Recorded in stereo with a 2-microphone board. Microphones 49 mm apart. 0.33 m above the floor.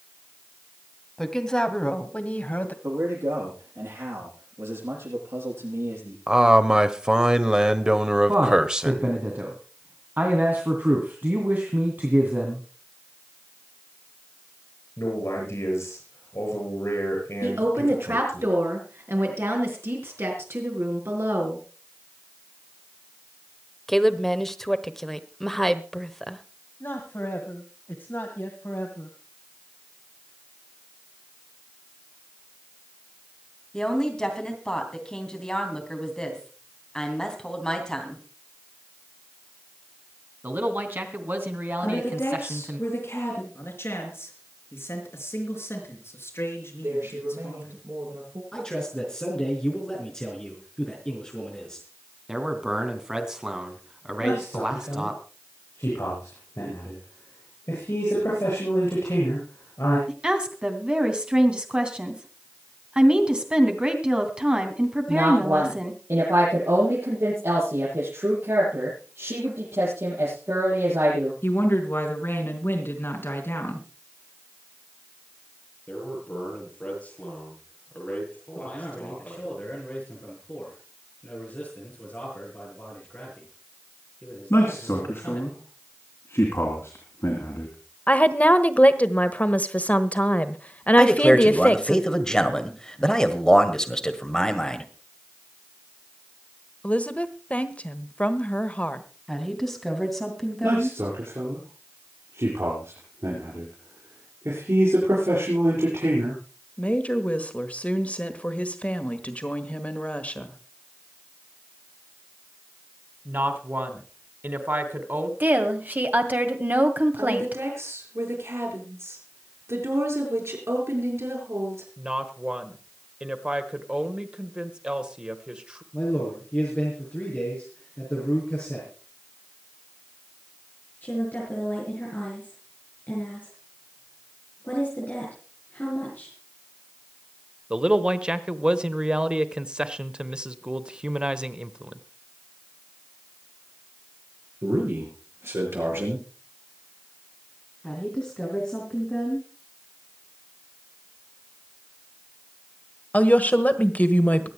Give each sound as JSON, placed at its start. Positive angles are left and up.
{"t": 1.2, "sound": "a woman speaking", "side_deg": 5, "distance_m": 1.9}
{"t": 2.8, "sound": "a man speaking", "side_deg": -80, "distance_m": 9.5}
{"t": 6.3, "sound": "a man speaking", "side_deg": -15, "distance_m": 1.1}
{"t": 8.3, "sound": "a man speaking", "side_deg": -45, "distance_m": 2.5}
{"t": 15.0, "sound": "a man speaking", "side_deg": 75, "distance_m": 7.5}
{"t": 17.4, "sound": "a woman speaking", "side_deg": -60, "distance_m": 5.0}
{"t": 23.9, "sound": "a woman speaking", "side_deg": 5, "distance_m": 0.9}
{"t": 26.8, "sound": "a man speaking", "side_deg": 50, "distance_m": 1.8}
{"t": 33.7, "sound": "a woman speaking", "side_deg": 15, "distance_m": 3.0}
{"t": 40.4, "sound": "a man speaking", "side_deg": -45, "distance_m": 2.5}
{"t": 41.8, "sound": "a woman speaking", "side_deg": 60, "distance_m": 7.0}
{"t": 43.5, "sound": "a man speaking", "side_deg": 60, "distance_m": 4.5}
{"t": 46.8, "sound": "a woman speaking", "side_deg": -75, "distance_m": 10.0}
{"t": 48.5, "sound": "a man speaking", "side_deg": 15, "distance_m": 5.0}
{"t": 52.3, "sound": "a man speaking", "side_deg": -15, "distance_m": 2.5}
{"t": 54.2, "sound": "a man speaking", "side_deg": 75, "distance_m": 7.5}
{"t": 60.1, "sound": "a woman speaking", "side_deg": -20, "distance_m": 2.5}
{"t": 65.1, "sound": "a woman speaking", "side_deg": -70, "distance_m": 8.0}
{"t": 71.4, "sound": "a woman speaking", "side_deg": 55, "distance_m": 3.5}
{"t": 75.9, "sound": "a man speaking", "side_deg": 30, "distance_m": 8.0}
{"t": 78.5, "sound": "a man speaking", "side_deg": 35, "distance_m": 7.5}
{"t": 84.5, "sound": "a man speaking", "side_deg": 65, "distance_m": 3.0}
{"t": 88.1, "sound": "a woman speaking", "side_deg": 30, "distance_m": 1.0}
{"t": 91.0, "sound": "a man speaking", "side_deg": 15, "distance_m": 1.7}
{"t": 96.8, "sound": "a woman speaking", "side_deg": 30, "distance_m": 1.0}
{"t": 99.3, "sound": "a woman speaking", "side_deg": 5, "distance_m": 2.5}
{"t": 100.6, "sound": "a man speaking", "side_deg": -80, "distance_m": 6.5}
{"t": 106.8, "sound": "a woman speaking", "side_deg": 30, "distance_m": 1.4}
{"t": 113.2, "sound": "a woman speaking", "side_deg": -50, "distance_m": 2.0}
{"t": 115.4, "sound": "a woman speaking", "side_deg": -40, "distance_m": 2.0}
{"t": 117.2, "sound": "a woman speaking", "side_deg": -80, "distance_m": 6.5}
{"t": 122.0, "sound": "a woman speaking", "side_deg": -20, "distance_m": 1.4}
{"t": 125.9, "sound": "a man speaking", "side_deg": 30, "distance_m": 6.0}
{"t": 131.0, "sound": "a woman speaking", "side_deg": 40, "distance_m": 6.5}
{"t": 137.7, "sound": "a man speaking", "side_deg": -20, "distance_m": 0.8}
{"t": 144.6, "sound": "a man speaking", "side_deg": -65, "distance_m": 6.5}
{"t": 147.8, "sound": "a woman speaking", "side_deg": 15, "distance_m": 3.5}
{"t": 153.1, "sound": "a woman speaking", "side_deg": 35, "distance_m": 1.5}